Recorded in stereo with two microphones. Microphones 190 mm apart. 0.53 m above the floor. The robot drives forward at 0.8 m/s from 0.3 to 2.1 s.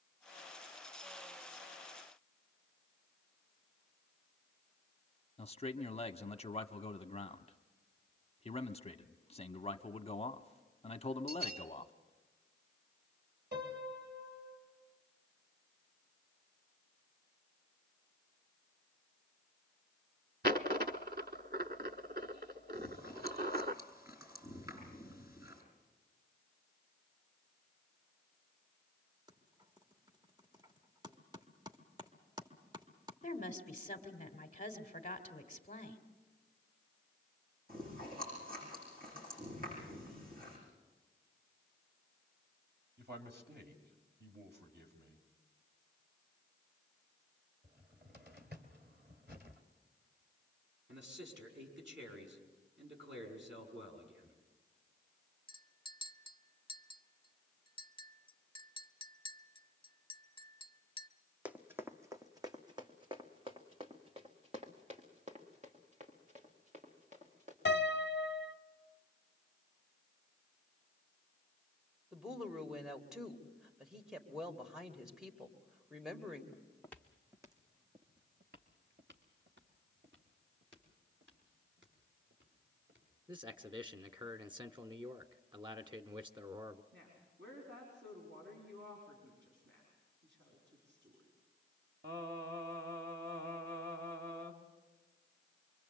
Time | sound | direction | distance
5.4 | a man speaking | 35° left (ahead or behind) | 0.9 m
11.3 | a bell | 35° left (ahead or behind) | 1.6 m
13.5 | a piano | 65° right (ahead or behind) | 3.5 m
20.4 | a dropped coin | 60° right (ahead or behind) | 0.8 m
22.7 | chewing | 20° right (ahead or behind) | 7 m
29.3 | typing on a keyboard | 20° right (ahead or behind) | 1.4 m
33.2 | a woman speaking | 40° left (ahead or behind) | 2 m
37.7 | chewing | 50° right (ahead or behind) | 9.5 m
43.0 | a man speaking | 65° right (ahead or behind) | 3 m
47.6 | a cupboard door | 55° right (ahead or behind) | 2.5 m
50.9 | a man speaking | 75° right (ahead or behind) | 6 m
55.5 | a clink | 25° left (ahead or behind) | 0.8 m
61.5 | running footsteps | 5° right (ahead or behind) | 1.4 m
67.7 | a piano | 70° left (ahead or behind) | 0.7 m
72.1 | a woman speaking | 5° right (ahead or behind) | 2 m
76.5 | footsteps | 25° left (ahead or behind) | 1.7 m
83.3 | a man speaking | 25° right (ahead or behind) | 1.1 m
86.9 | a woman speaking | 70° right (ahead or behind) | 5 m
92.0 | singing | 70° right (ahead or behind) | 2.5 m